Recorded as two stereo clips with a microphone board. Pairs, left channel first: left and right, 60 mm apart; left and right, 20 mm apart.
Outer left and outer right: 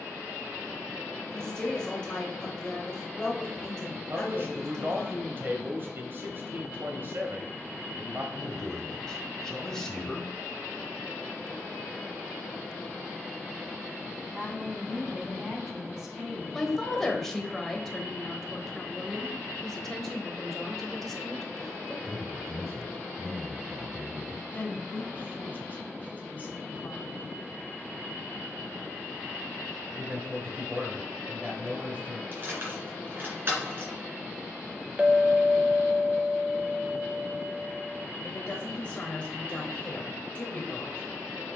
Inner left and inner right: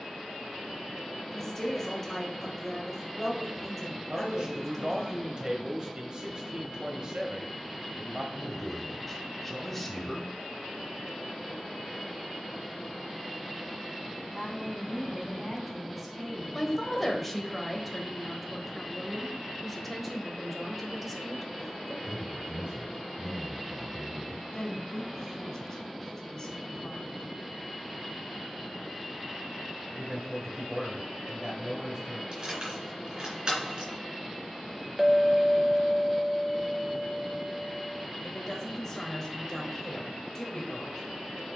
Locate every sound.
1.3 s a woman speaking: 15° left (ahead or behind), 1.4 m
4.1 s a man speaking: 40° right (ahead or behind), 1.4 m
8.3 s a man speaking: 10° left (ahead or behind), 1.4 m
14.3 s a woman speaking: 10° right (ahead or behind), 2.5 m
16.5 s a woman speaking: 5° left (ahead or behind), 1.1 m
22.0 s a man speaking: 65° right (ahead or behind), 3 m
24.5 s a woman speaking: 30° left (ahead or behind), 2 m
29.9 s a man speaking: 25° right (ahead or behind), 1.4 m
32.3 s keys jangling: 40° right (ahead or behind), 2.5 m
35.0 s a clink: 15° right (ahead or behind), 0.5 m
38.2 s a woman speaking: 20° left (ahead or behind), 1.4 m